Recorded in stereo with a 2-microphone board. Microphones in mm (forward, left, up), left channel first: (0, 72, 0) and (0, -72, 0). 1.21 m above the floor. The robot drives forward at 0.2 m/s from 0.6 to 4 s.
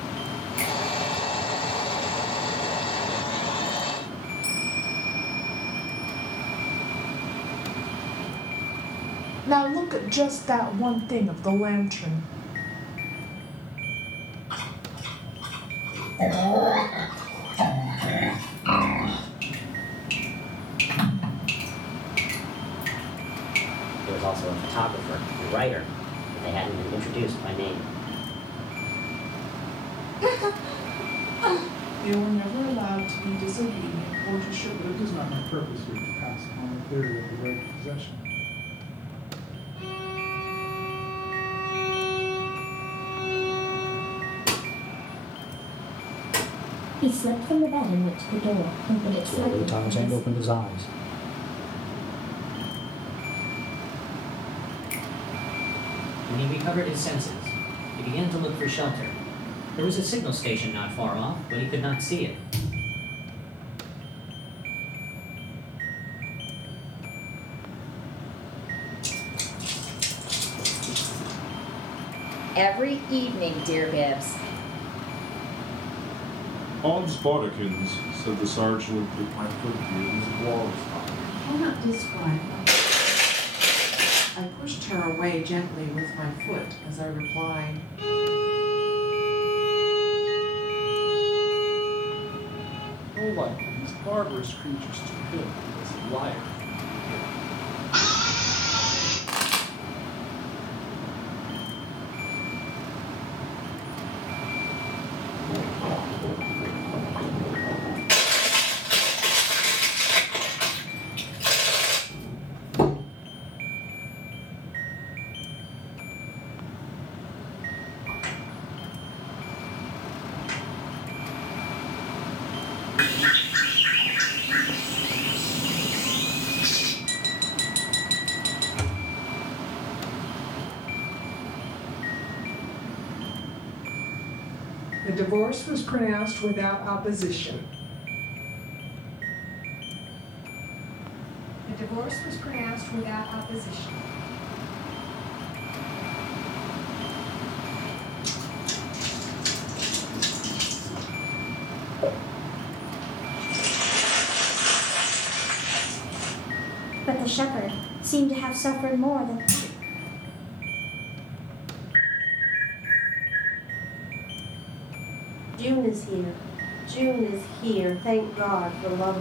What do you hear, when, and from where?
0.6 s a finger snap: 75° left (ahead or behind), 1.1 m
4.4 s a bell: 35° left (ahead or behind), 1.1 m
9.5 s a woman speaking: 25° right (ahead or behind), 0.6 m
14.5 s chewing: 65° left (ahead or behind), 1.9 m
19.4 s dripping: 80° left, 1.5 m
24.1 s a man speaking: 5° left (ahead or behind), 1.9 m
30.2 s a gasp: 30° right (ahead or behind), 1.4 m
32.0 s a woman speaking: 75° left (ahead or behind), 2 m
34.8 s a man speaking: 70° left (ahead or behind), 0.9 m
39.8 s a violin: 30° right (ahead or behind), 1.0 m
44.5 s hammering: 80° left, 1.9 m
47.0 s a woman speaking: 40° right (ahead or behind), 1.1 m
49.2 s a man speaking: 35° left (ahead or behind), 0.5 m
54.9 s a finger snap: 70° left (ahead or behind), 0.6 m
56.3 s a man speaking: 10° left (ahead or behind), 1.7 m
62.5 s a thud: 25° left (ahead or behind), 1.7 m
69.0 s running footsteps: 25° left (ahead or behind), 1.7 m; by 71.4 s 55° left (ahead or behind), 2.0 m
72.5 s a woman speaking: 75° left (ahead or behind), 0.7 m
76.8 s a man speaking: 45° right (ahead or behind), 0.6 m
79.3 s a man speaking: 15° left (ahead or behind), 1.8 m
81.2 s a woman speaking: 85° left, 2.0 m
82.7 s chewing: 50° left (ahead or behind), 1.4 m
84.3 s a woman speaking: 75° left (ahead or behind), 2.0 m
88.0 s a violin: 50° left (ahead or behind), 0.6 m
93.2 s a man speaking: 10° left (ahead or behind), 0.9 m
97.9 s a scream: 10° left (ahead or behind), 3 m
99.3 s a pop: centre (ahead or behind), 1.0 m
105.3 s boiling: centre (ahead or behind), 2 m
108.1 s chewing: 10° left (ahead or behind), 1.7 m
112.1 s a doorbell: 75° left (ahead or behind), 2 m
118.1 s a crack: 25° right (ahead or behind), 1.6 m
123.0 s a bird: 20° left (ahead or behind), 0.5 m
127.0 s tapping: 60° right (ahead or behind), 1.0 m
128.8 s a thud: centre (ahead or behind), 0.6 m
135.0 s a woman speaking: 10° left (ahead or behind), 1.7 m
141.7 s a woman speaking: 85° left, 2.5 m
148.2 s running footsteps: 30° left (ahead or behind), 1.6 m; by 151.1 s 20° left (ahead or behind), 2.5 m
152.0 s crumpling: 55° left (ahead or behind), 1.2 m
157.1 s a woman speaking: 10° left (ahead or behind), 1.0 m
159.5 s a clunk: 15° left (ahead or behind), 1.1 m
161.9 s an alarm: 35° left (ahead or behind), 1.3 m
165.6 s a woman speaking: 55° left (ahead or behind), 1.2 m